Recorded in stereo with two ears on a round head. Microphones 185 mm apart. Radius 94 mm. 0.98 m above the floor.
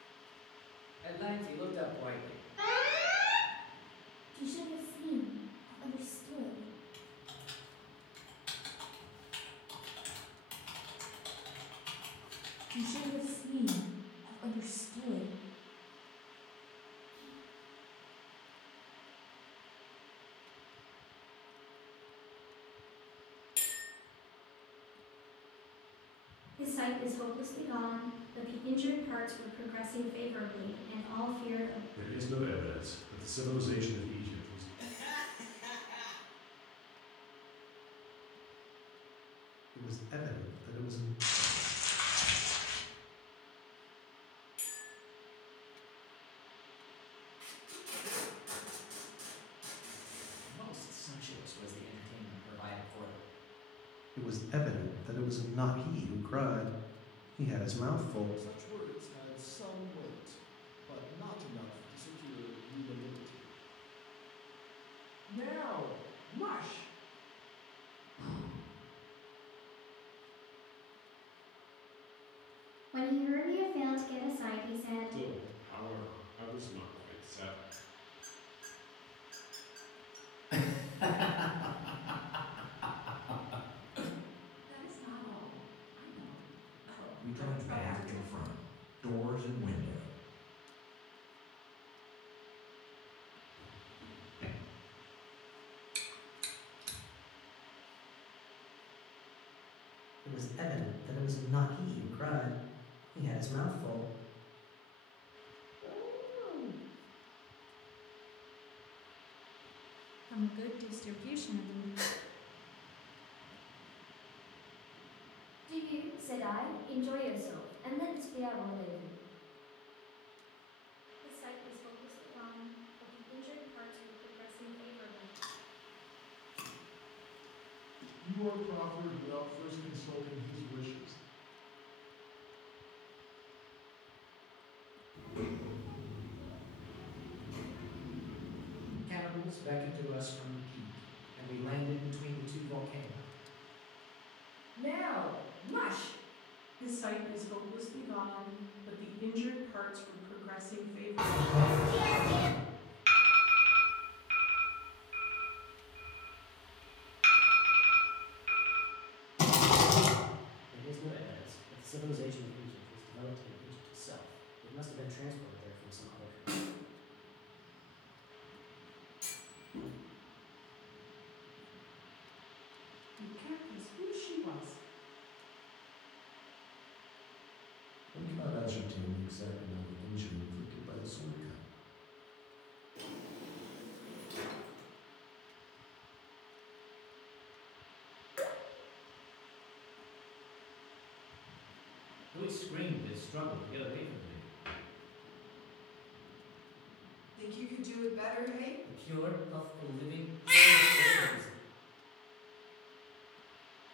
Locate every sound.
1.0 s a man speaking: 30° left (ahead or behind), 1.5 m
2.6 s an alarm: 15° right (ahead or behind), 1.4 m
4.3 s a woman speaking: 10° left (ahead or behind), 0.8 m
6.9 s typing on a keyboard: 5° left (ahead or behind), 0.7 m
12.7 s a woman speaking: 10° right (ahead or behind), 0.5 m
17.1 s whispering: 60° right (ahead or behind), 1.2 m
23.6 s a bell: 20° left (ahead or behind), 0.9 m
26.6 s a woman speaking: 45° right (ahead or behind), 1.9 m
32.0 s a man speaking: 60° right (ahead or behind), 0.7 m
34.8 s laughter: 35° left (ahead or behind), 0.8 m
39.8 s a man speaking: 40° left (ahead or behind), 0.9 m
41.2 s crumpling: 15° left (ahead or behind), 0.6 m
44.6 s a bell: 55° left (ahead or behind), 1.6 m
47.4 s tape being pulled: 60° right (ahead or behind), 1.1 m
50.5 s a man speaking: 10° left (ahead or behind), 0.9 m
54.2 s a man speaking: centre (ahead or behind), 0.6 m
58.4 s a man speaking: 20° left (ahead or behind), 0.8 m
65.3 s a woman speaking: 30° right (ahead or behind), 1.4 m
68.2 s breathing: 60° left (ahead or behind), 0.9 m
72.9 s a woman speaking: 40° right (ahead or behind), 0.6 m
75.1 s a man speaking: 35° right (ahead or behind), 0.7 m
77.7 s a squeak: 40° right (ahead or behind), 0.6 m
80.5 s laughter: 65° left (ahead or behind), 1.7 m
84.7 s a woman speaking: 45° right (ahead or behind), 0.8 m
87.2 s a man speaking: 5° right (ahead or behind), 1.3 m
93.6 s a drawer: 10° left (ahead or behind), 0.9 m
96.0 s chewing: 75° right (ahead or behind), 0.6 m
100.2 s a man speaking: 20° left (ahead or behind), 1.2 m
105.8 s a cat meowing: 20° left (ahead or behind), 0.8 m
110.3 s a woman speaking: 40° left (ahead or behind), 0.5 m
112.0 s a gasp: 10° left (ahead or behind), 0.6 m
115.7 s a woman speaking: 10° right (ahead or behind), 1.6 m
121.2 s a woman speaking: 40° right (ahead or behind), 1.7 m
125.3 s chewing: 65° left (ahead or behind), 0.6 m
128.2 s a man speaking: 70° left (ahead or behind), 1.7 m
135.1 s a child speaking: 85° left, 1.2 m
139.1 s a man speaking: 35° right (ahead or behind), 0.9 m
144.8 s a woman speaking: 30° right (ahead or behind), 1.0 m
146.8 s a woman speaking: 55° left (ahead or behind), 1.3 m
151.2 s a bell: 5° left (ahead or behind), 0.6 m
153.1 s an alarm: 30° right (ahead or behind), 0.6 m
159.4 s a rattle: 30° left (ahead or behind), 0.6 m
160.7 s a man speaking: 15° right (ahead or behind), 1.4 m
166.5 s a snare drum: 65° right (ahead or behind), 0.8 m
169.2 s a clunk: 35° left (ahead or behind), 1.3 m
173.2 s a woman speaking: 30° right (ahead or behind), 1.6 m
178.1 s a man speaking: 15° left (ahead or behind), 1.4 m
182.9 s a drawer: 30° right (ahead or behind), 0.7 m
188.4 s dripping: 5° left (ahead or behind), 0.8 m
192.3 s a man speaking: 40° right (ahead or behind), 0.8 m
194.7 s a cupboard door: 5° right (ahead or behind), 0.9 m
197.4 s a woman speaking: 75° left (ahead or behind), 1.6 m
198.8 s a man speaking: 50° left (ahead or behind), 1.4 m
200.5 s a baby crying: centre (ahead or behind), 0.6 m